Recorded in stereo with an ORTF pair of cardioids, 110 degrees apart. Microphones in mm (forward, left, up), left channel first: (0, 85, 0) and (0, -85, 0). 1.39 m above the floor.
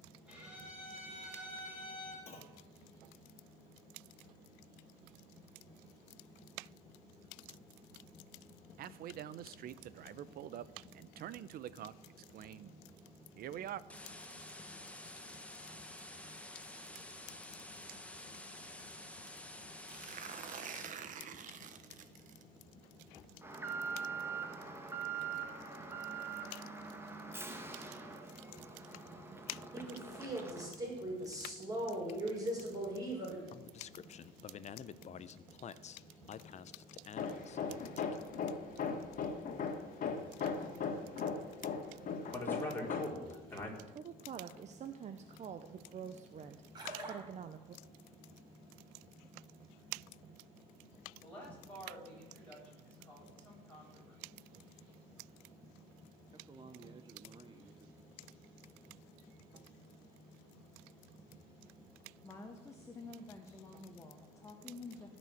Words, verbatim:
Halfway down the street, the driver pulled up and, turning to Lecoq, explained, "Here we are." We could feel distinctly the slow, irresistible heave of it. Description of inanimate bodies and plants. I passed to animals. But it's rather cold, and I'm... Total product is sometimes called the gross rent, but economical. The last bar of the introduction has caused some controversy. Kept along the edge of the margin. Miles was sitting on a bench along the wall, talking and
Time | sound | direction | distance
0.3 | a violin | 5° right | 7 m
2.3 | a clunk | 35° left | 3 m
8.8 | a man speaking | 65° right | 0.7 m
13.9 | a hiss | 10° left | 1.5 m
19.9 | tearing paper | 50° right | 1.2 m
23.4 | an alarm | 15° right | 1.9 m
29.7 | a woman speaking | 20° right | 6 m
33.5 | a man speaking | 40° left | 0.7 m
37.2 | hammering | 55° left | 2.0 m
42.3 | a man speaking | 10° left | 4.5 m
43.8 | a woman speaking | 45° right | 0.9 m
46.8 | a splash | 25° right | 4.5 m
51.2 | a woman speaking | 10° left | 8.5 m
56.3 | a man speaking | 25° right | 0.9 m
62.2 | a woman speaking | 15° left | 1.9 m